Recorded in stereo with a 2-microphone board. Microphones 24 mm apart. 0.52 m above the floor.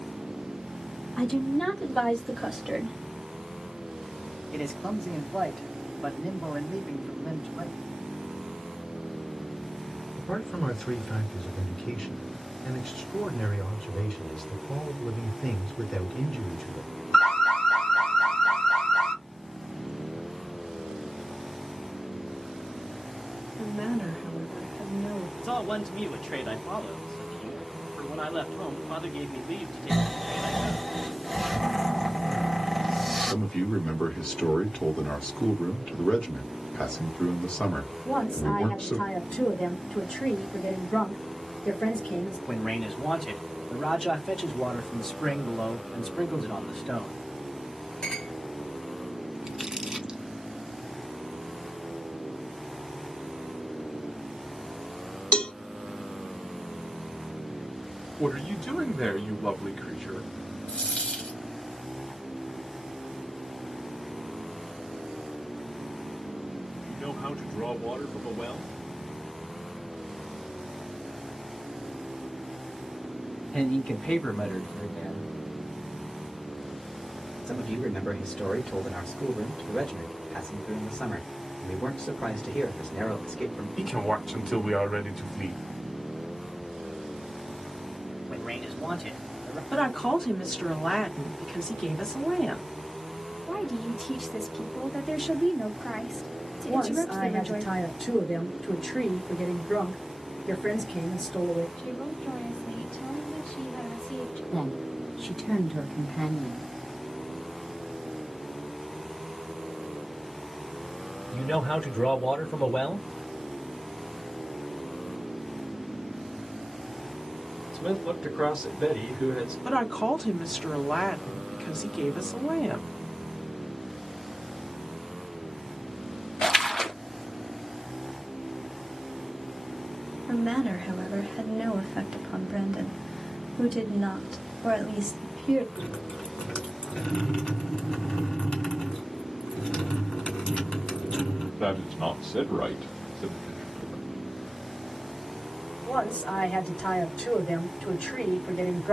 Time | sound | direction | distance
1.2 | a woman speaking | 35° left (ahead or behind) | 1.4 m
4.5 | a man speaking | 10° left (ahead or behind) | 1.0 m
10.2 | a man speaking | 25° left (ahead or behind) | 1.7 m
17.1 | an alarm | 30° left (ahead or behind) | 1.5 m
23.6 | a woman speaking | 15° left (ahead or behind) | 1.3 m
25.4 | a man speaking | 30° left (ahead or behind) | 0.8 m
29.9 | snoring | 10° left (ahead or behind) | 0.5 m
33.3 | a man speaking | 45° left (ahead or behind) | 1.3 m
38.0 | a woman speaking | 60° left (ahead or behind) | 1.4 m
42.5 | a man speaking | 25° left (ahead or behind) | 1.1 m
48.0 | a clink | 60° left (ahead or behind) | 1.2 m
49.5 | crumpling | 30° right (ahead or behind) | 0.8 m
55.3 | a cowbell | 60° left (ahead or behind) | 0.7 m
58.2 | a man speaking | 25° left (ahead or behind) | 1.1 m
60.7 | a dropped coin | 75° left (ahead or behind) | 1.8 m
66.8 | a man speaking | 50° left (ahead or behind) | 1.3 m
73.5 | a man speaking | 50° left (ahead or behind) | 1.1 m
77.5 | a man speaking | 35° left (ahead or behind) | 1.5 m
83.8 | a man speaking | 5° left (ahead or behind) | 1.3 m
88.3 | a man speaking | 5° left (ahead or behind) | 1.0 m
89.7 | a woman speaking | 30° left (ahead or behind) | 1.3 m
93.5 | a woman speaking | 10° left (ahead or behind) | 0.7 m
96.7 | a woman speaking | 15° left (ahead or behind) | 1.6 m
101.8 | a woman speaking | 65° left (ahead or behind) | 2 m
104.5 | a woman speaking | 5° left (ahead or behind) | 1.0 m
111.3 | a man speaking | 50° left (ahead or behind) | 1.8 m
117.7 | a man speaking | 40° right (ahead or behind) | 1.6 m
119.7 | a woman speaking | 20° left (ahead or behind) | 0.7 m
126.4 | a splash | 30° left (ahead or behind) | 0.5 m
130.3 | a woman speaking | 25° right (ahead or behind) | 0.9 m
135.8 | dripping | 60° left (ahead or behind) | 2.0 m
141.6 | a man speaking | 10° right (ahead or behind) | 1.0 m
145.8 | a woman speaking | 65° left (ahead or behind) | 1.9 m